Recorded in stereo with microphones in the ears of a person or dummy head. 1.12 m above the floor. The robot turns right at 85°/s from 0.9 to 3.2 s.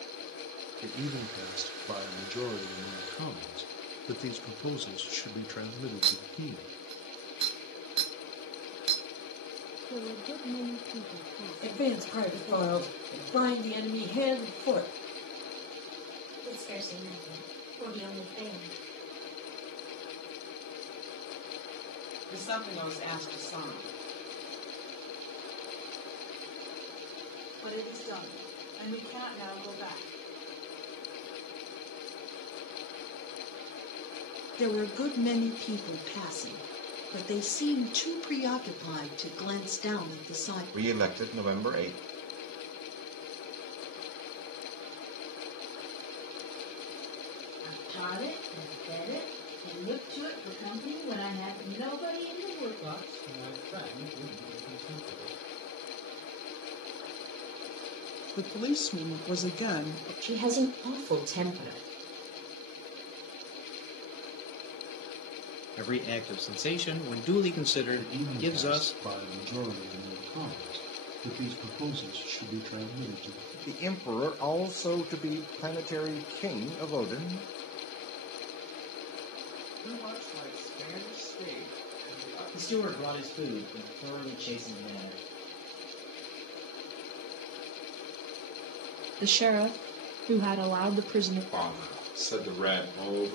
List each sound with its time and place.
0.8 s a man speaking: 125° right, 1.1 m; by 6.7 s 70° left, 1.1 m
6.0 s a clink: 30° right (ahead or behind), 0.8 m
9.9 s a woman speaking: 20° left (ahead or behind), 0.9 m
11.6 s a man speaking: 50° left (ahead or behind), 1.6 m
16.4 s a woman speaking: 5° left (ahead or behind), 4.5 m
22.3 s a woman speaking: 25° left (ahead or behind), 3 m
27.6 s a woman speaking: 20° left (ahead or behind), 3.5 m
34.6 s a woman speaking: 50° left (ahead or behind), 1.7 m
40.7 s a man speaking: 75° right (ahead or behind), 1.1 m
47.6 s a woman speaking: 25° left (ahead or behind), 4.5 m
52.8 s a man speaking: 20° right (ahead or behind), 4 m
58.4 s a woman speaking: 20° left (ahead or behind), 1.0 m
60.2 s a woman speaking: 50° right (ahead or behind), 1.2 m
65.8 s a man speaking: 35° left (ahead or behind), 1.0 m
68.0 s a man speaking: 30° right (ahead or behind), 1.9 m
73.7 s a man speaking: 15° left (ahead or behind), 0.9 m
79.8 s a woman speaking: 30° left (ahead or behind), 3.5 m
82.5 s a man speaking: 25° left (ahead or behind), 1.8 m
89.2 s a woman speaking: 50° right (ahead or behind), 0.7 m
91.5 s a man speaking: 20° left (ahead or behind), 2.5 m